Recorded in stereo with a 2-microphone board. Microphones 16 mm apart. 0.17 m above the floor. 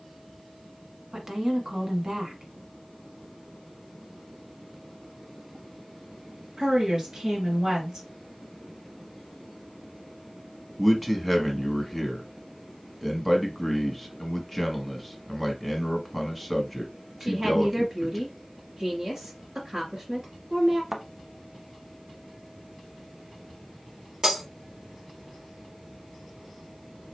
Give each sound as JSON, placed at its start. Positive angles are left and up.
{"t": 1.1, "sound": "a woman speaking", "side_deg": -40, "distance_m": 1.2}
{"t": 6.6, "sound": "a woman speaking", "side_deg": -50, "distance_m": 2.5}
{"t": 10.8, "sound": "a man speaking", "side_deg": 0, "distance_m": 1.0}
{"t": 17.2, "sound": "a woman speaking", "side_deg": -25, "distance_m": 2.5}
{"t": 20.9, "sound": "a thud", "side_deg": -20, "distance_m": 0.6}
{"t": 24.2, "sound": "breaking glass", "side_deg": -40, "distance_m": 1.9}